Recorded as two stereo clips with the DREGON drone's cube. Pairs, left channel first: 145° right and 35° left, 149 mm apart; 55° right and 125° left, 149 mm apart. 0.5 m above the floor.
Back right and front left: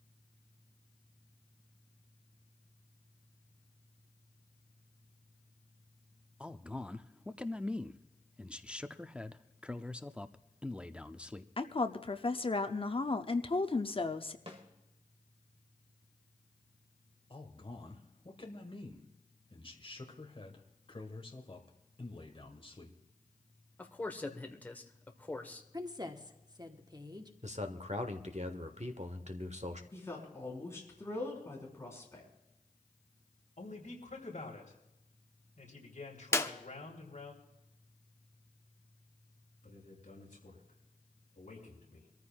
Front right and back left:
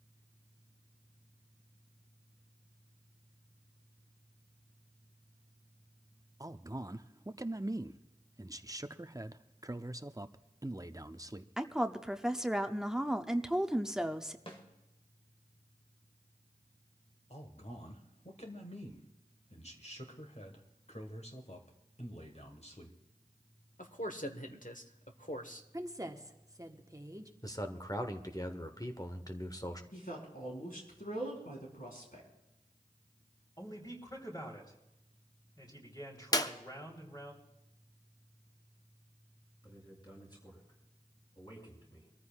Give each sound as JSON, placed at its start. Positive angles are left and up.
{"t": 6.4, "sound": "a man speaking", "azimuth_deg": 105, "distance_m": 0.7}
{"t": 11.6, "sound": "a woman speaking", "azimuth_deg": -150, "distance_m": 0.8}
{"t": 14.5, "sound": "a snare drum", "azimuth_deg": -10, "distance_m": 2.5}
{"t": 17.3, "sound": "a man speaking", "azimuth_deg": -95, "distance_m": 1.9}
{"t": 23.8, "sound": "a man speaking", "azimuth_deg": -70, "distance_m": 1.5}
{"t": 25.7, "sound": "a woman speaking", "azimuth_deg": 75, "distance_m": 1.4}
{"t": 27.4, "sound": "a man speaking", "azimuth_deg": 5, "distance_m": 1.3}
{"t": 29.9, "sound": "a woman speaking", "azimuth_deg": -75, "distance_m": 4.5}
{"t": 33.6, "sound": "a man speaking", "azimuth_deg": -120, "distance_m": 3.5}
{"t": 36.3, "sound": "a clap", "azimuth_deg": -90, "distance_m": 0.8}
{"t": 39.6, "sound": "a man speaking", "azimuth_deg": -115, "distance_m": 6.0}